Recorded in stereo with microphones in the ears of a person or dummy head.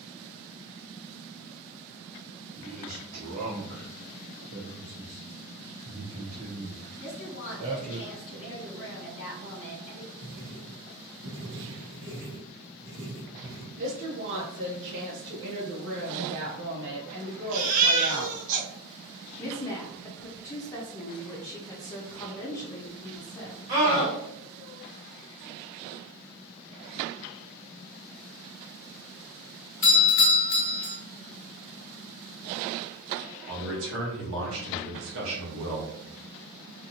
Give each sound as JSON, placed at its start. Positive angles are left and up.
{"t": 2.6, "sound": "a man speaking", "side_deg": -75, "distance_m": 1.0}
{"t": 7.0, "sound": "a woman speaking", "side_deg": 60, "distance_m": 1.0}
{"t": 10.2, "sound": "writing", "side_deg": -60, "distance_m": 0.9}
{"t": 13.8, "sound": "a woman speaking", "side_deg": -65, "distance_m": 0.7}
{"t": 17.5, "sound": "a baby crying", "side_deg": -45, "distance_m": 0.6}
{"t": 19.4, "sound": "a woman speaking", "side_deg": 20, "distance_m": 0.5}
{"t": 23.7, "sound": "a scream", "side_deg": -40, "distance_m": 1.0}
{"t": 29.8, "sound": "a doorbell", "side_deg": 60, "distance_m": 0.6}
{"t": 33.5, "sound": "a man speaking", "side_deg": -60, "distance_m": 1.1}